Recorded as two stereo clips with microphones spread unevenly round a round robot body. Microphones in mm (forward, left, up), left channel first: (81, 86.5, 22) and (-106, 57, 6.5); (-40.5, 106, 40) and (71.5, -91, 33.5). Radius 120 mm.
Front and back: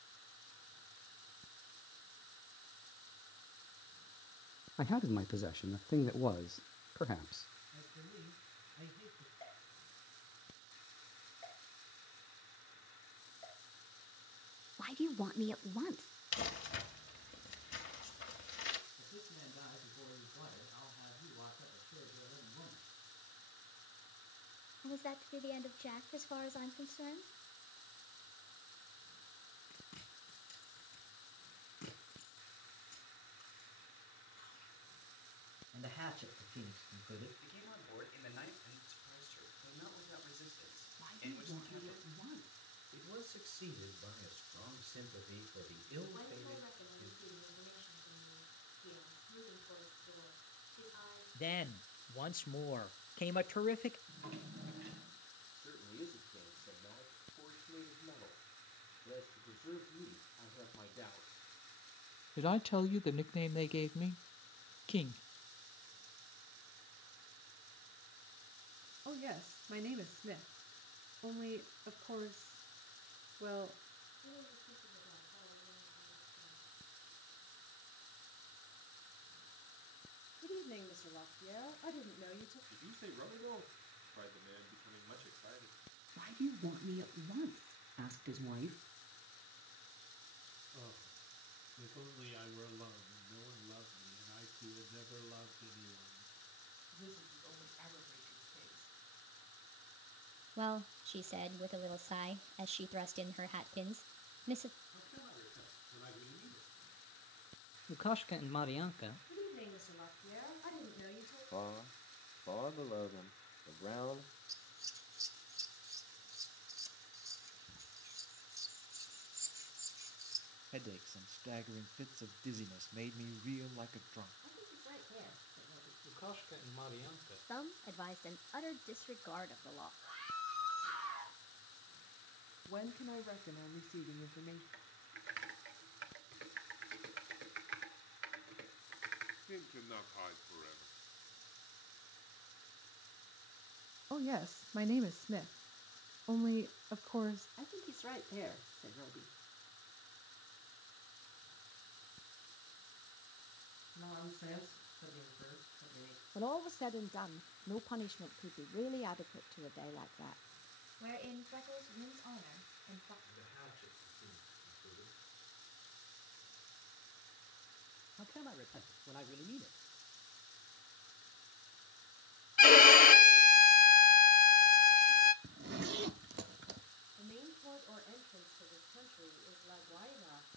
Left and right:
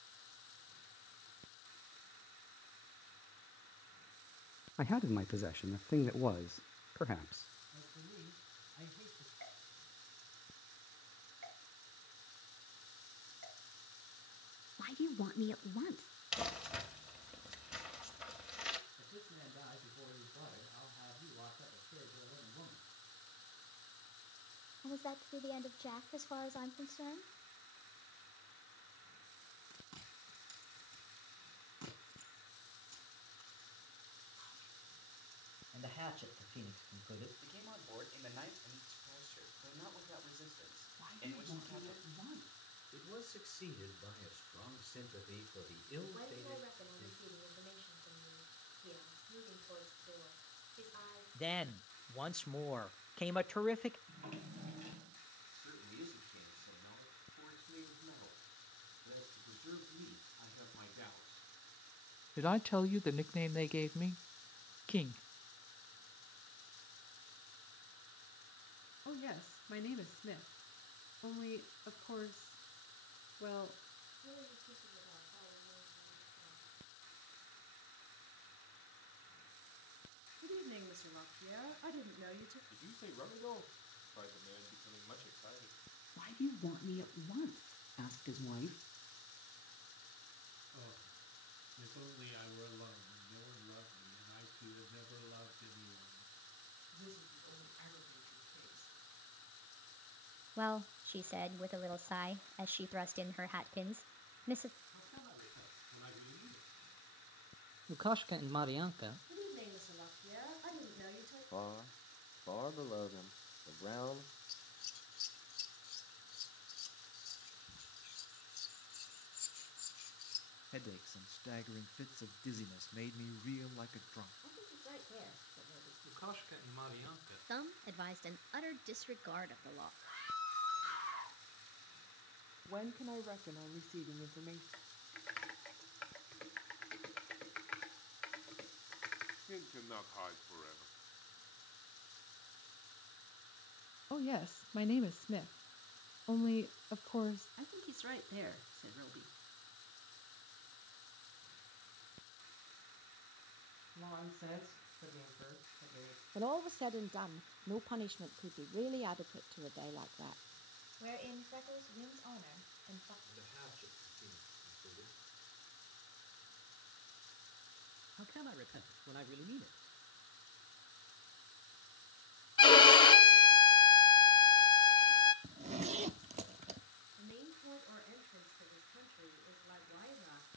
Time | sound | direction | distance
4.8 | a man speaking | 55° left | 0.5 m
7.7 | a man speaking | 140° right | 7.5 m
9.4 | a pop | 65° right | 7 m
14.8 | a woman speaking | 100° left | 0.7 m
16.3 | crumpling | 25° left | 2 m
19.0 | a man speaking | 15° right | 4.5 m
24.8 | a woman speaking | 50° left | 1.1 m
29.7 | chewing | 40° right | 10 m
35.7 | a man speaking | 125° right | 3 m
37.4 | a man speaking | 10° left | 4.5 m
41.0 | a woman speaking | 135° right | 6 m
42.9 | a man speaking | 150° right | 7.5 m
46.1 | a woman speaking | 10° right | 8.5 m
51.4 | a man speaking | 35° left | 0.7 m
54.1 | a drawer | 120° right | 2.5 m
55.5 | a man speaking | 70° right | 4.5 m
62.4 | a woman speaking | 40° left | 0.5 m
69.0 | a woman speaking | 160° left | 1.5 m
74.2 | a woman speaking | 35° right | 6 m
80.4 | a woman speaking | 50° right | 1.6 m
82.7 | a man speaking | 175° right | 4 m
86.2 | a woman speaking | 170° left | 1.5 m
90.7 | a man speaking | 105° right | 4 m
96.9 | a woman speaking | 85° right | 4.5 m
100.6 | a woman speaking | 135° right | 0.7 m
104.9 | a man speaking | 40° right | 9.5 m
107.9 | a man speaking | 20° right | 0.6 m
109.3 | a woman speaking | 25° right | 5.5 m
111.5 | a man speaking | 60° left | 1.1 m
114.5 | scissors | 120° left | 1.2 m
120.7 | a man speaking | 150° left | 0.9 m
124.4 | a woman speaking | 160° right | 3.5 m
126.0 | a man speaking | 55° right | 2.5 m
127.5 | a woman speaking | 70° right | 0.6 m
130.0 | a scream | 105° right | 5.5 m
132.7 | a woman speaking | 15° left | 1.3 m
134.7 | typing on a keyboard | 155° right | 1.4 m
139.5 | a man speaking | 40° left | 1.6 m
144.1 | a woman speaking | 155° left | 0.6 m
147.6 | a woman speaking | 75° right | 1.6 m
153.9 | a man speaking | 15° right | 4.5 m
156.3 | a woman speaking | 35° right | 0.6 m
161.0 | a woman speaking | 120° right | 3 m
163.2 | a man speaking | 5° right | 8 m
168.2 | a man speaking | 80° right | 0.7 m
172.6 | a violin | 50° left | 0.8 m
175.4 | a zipper | 125° right | 0.7 m
177.2 | a woman speaking | 100° right | 4 m